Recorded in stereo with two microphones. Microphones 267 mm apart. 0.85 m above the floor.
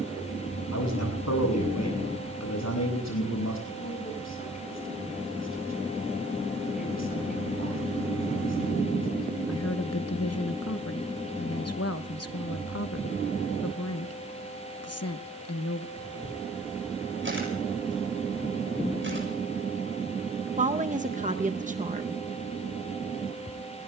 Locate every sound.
0.7 s a man speaking: 75° left (ahead or behind), 8 m
3.7 s a woman speaking: 35° left (ahead or behind), 7 m
9.5 s a woman speaking: 65° left (ahead or behind), 1.0 m
16.0 s a camera shutter: 45° right (ahead or behind), 8 m
20.6 s a woman speaking: 30° right (ahead or behind), 0.7 m